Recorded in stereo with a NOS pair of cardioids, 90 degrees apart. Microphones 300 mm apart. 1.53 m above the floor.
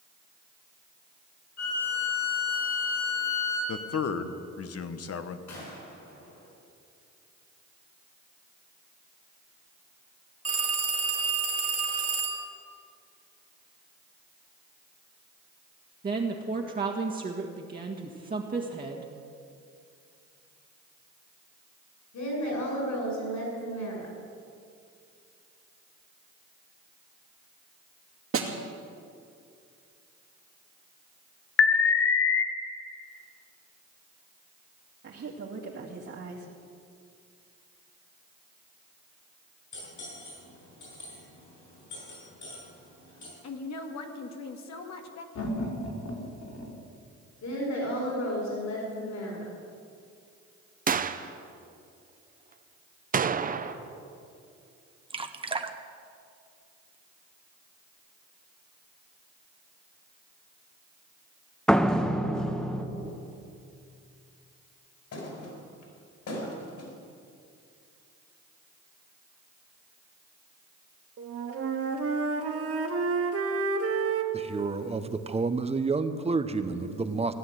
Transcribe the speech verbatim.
The third, resumed Severin, Then the poor traveling servant began to thump his head. Then they all arose and left the manor. I hate the look about his eyes. And you know one can dream so much better. Then they all arose and left the manor. The hero of the poem is a young clergyman of the Moth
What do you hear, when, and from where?
1.6 s a violin: 70° left, 6 m
3.7 s a man speaking: 50° left, 1.2 m
5.5 s a gunshot: 70° left, 7 m
10.4 s a phone ringing: 25° right, 2 m
16.0 s a woman speaking: 30° right, 1.8 m
22.1 s a woman speaking: 70° left, 7.5 m
28.3 s a snare drum: 45° right, 2.5 m
31.6 s an alarm: 45° left, 1.1 m
35.0 s a woman speaking: 50° right, 2.5 m
39.7 s cutlery clinking: 70° left, 7.5 m
43.4 s a woman speaking: 65° left, 1.9 m
45.4 s laughter: 60° left, 4 m
47.4 s a woman speaking: 60° left, 4.5 m
50.9 s a gunshot: 30° right, 0.7 m
55.1 s dripping: 15° right, 1.1 m
61.7 s a door slam: straight ahead, 1.1 m
65.1 s a thud: 60° left, 4.5 m
71.2 s a flute: 50° right, 1.8 m
74.3 s a man speaking: 20° right, 1.1 m